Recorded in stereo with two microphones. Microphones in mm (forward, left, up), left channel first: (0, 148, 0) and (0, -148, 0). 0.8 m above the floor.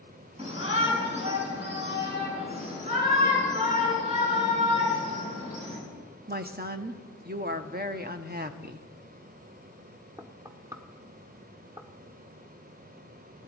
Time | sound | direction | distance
0.4 | a shout | 20° right (ahead or behind) | 6 m
6.3 | a woman speaking | 30° right (ahead or behind) | 1.1 m
10.2 | knocking | 10° right (ahead or behind) | 1.0 m